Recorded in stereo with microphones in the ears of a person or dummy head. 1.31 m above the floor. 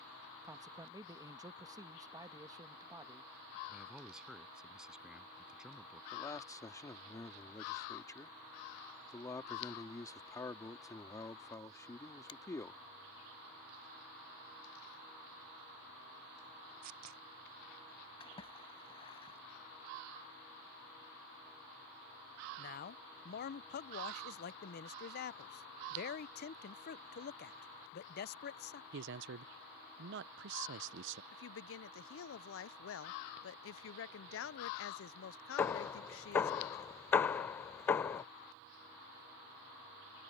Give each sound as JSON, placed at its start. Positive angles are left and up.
{"t": 0.4, "sound": "a man speaking", "side_deg": -15}
{"t": 3.7, "sound": "a man speaking", "side_deg": -5}
{"t": 6.1, "sound": "a man speaking", "side_deg": 20}
{"t": 12.3, "sound": "a finger snap", "side_deg": 30}
{"t": 16.8, "sound": "tearing paper", "side_deg": -45}
{"t": 18.2, "sound": "a splash", "side_deg": 30}
{"t": 22.6, "sound": "a man speaking", "side_deg": 50}
{"t": 28.9, "sound": "a man speaking", "side_deg": -60}
{"t": 31.3, "sound": "a woman speaking", "side_deg": 70}
{"t": 35.6, "sound": "hammering", "side_deg": 15}